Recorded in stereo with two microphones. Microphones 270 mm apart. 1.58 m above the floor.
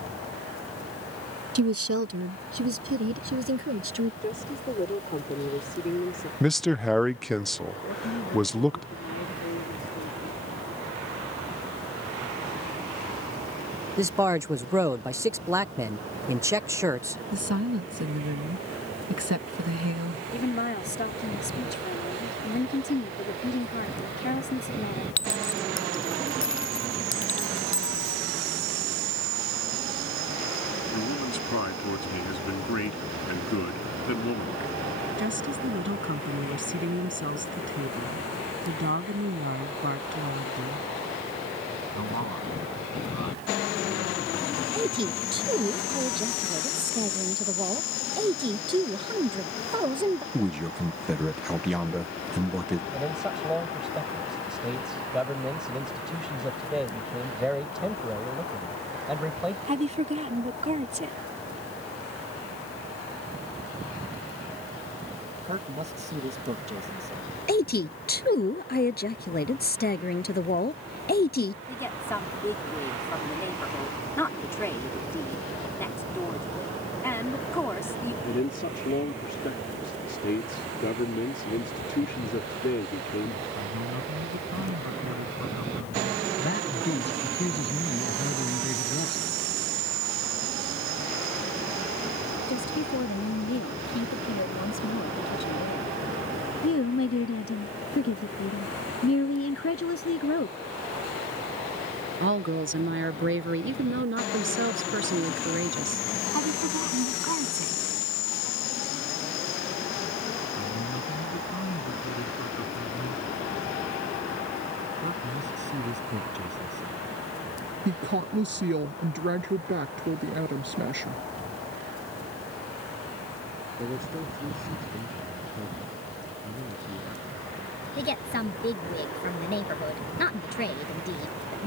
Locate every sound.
1.6 s a woman speaking: 60° right (ahead or behind); by 4.1 s 50° right (ahead or behind)
4.2 s a woman speaking: 30° left (ahead or behind)
6.4 s a man speaking: centre (ahead or behind)
7.8 s a woman speaking: 80° left
14.0 s a man speaking: 10° right (ahead or behind)
17.3 s a woman speaking: 65° right (ahead or behind)
20.3 s a woman speaking: 35° left (ahead or behind)
25.2 s a clink: 50° left (ahead or behind)
30.9 s a man speaking: 80° left
35.2 s a woman speaking: 45° right (ahead or behind)
41.9 s a man speaking: 75° right (ahead or behind)
44.7 s a woman speaking: 20° right (ahead or behind)
50.3 s a man speaking: centre (ahead or behind)
52.9 s a man speaking: 5° right (ahead or behind)
59.7 s a woman speaking: 25° right (ahead or behind)
65.4 s a man speaking: 25° right (ahead or behind)
67.5 s a woman speaking: 35° left (ahead or behind)
71.7 s a woman speaking: 10° left (ahead or behind)
78.2 s a man speaking: 45° left (ahead or behind)
83.5 s a man speaking: 75° right (ahead or behind)
86.4 s a man speaking: 40° left (ahead or behind)
92.5 s a woman speaking: 75° left (ahead or behind)
96.6 s a woman speaking: 55° left (ahead or behind)
102.2 s a woman speaking: 45° right (ahead or behind)
106.3 s a woman speaking: 85° right
110.5 s a man speaking: 70° left (ahead or behind)
115.0 s a man speaking: 25° right (ahead or behind)
117.8 s a woman speaking: 40° right (ahead or behind)
123.8 s a man speaking: 10° right (ahead or behind)
128.0 s a woman speaking: 35° left (ahead or behind)